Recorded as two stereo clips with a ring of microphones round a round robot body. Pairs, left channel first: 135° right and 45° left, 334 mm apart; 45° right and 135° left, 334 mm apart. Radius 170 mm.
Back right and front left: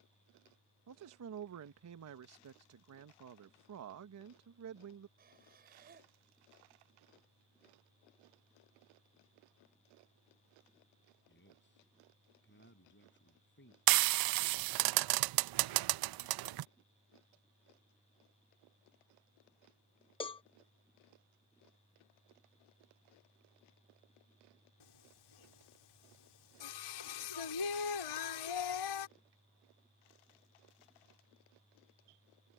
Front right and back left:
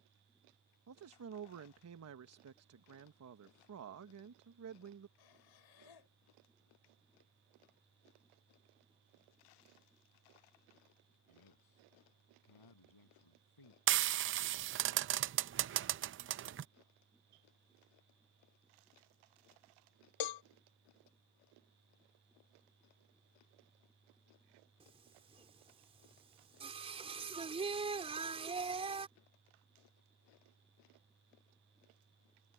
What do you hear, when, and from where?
0.9 s a man speaking: 90° left
5.2 s breathing: 20° right
11.3 s a man speaking: 75° right
13.9 s frying: 75° left
20.2 s a cowbell: 60° right
24.8 s singing: 150° right